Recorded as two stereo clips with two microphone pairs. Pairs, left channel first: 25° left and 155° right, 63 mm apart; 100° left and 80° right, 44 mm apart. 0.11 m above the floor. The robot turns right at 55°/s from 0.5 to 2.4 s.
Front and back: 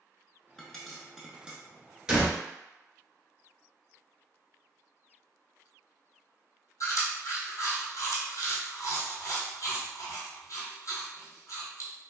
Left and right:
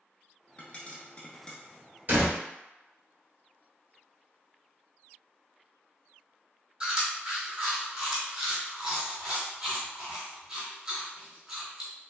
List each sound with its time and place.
0.6 s a pop: 90° left, 0.6 m; by 2.0 s 170° left, 0.6 m
2.1 s a door slam: 85° right, 1.0 m; by 2.4 s 70° right, 1.0 m
6.8 s chewing: 5° right, 1.1 m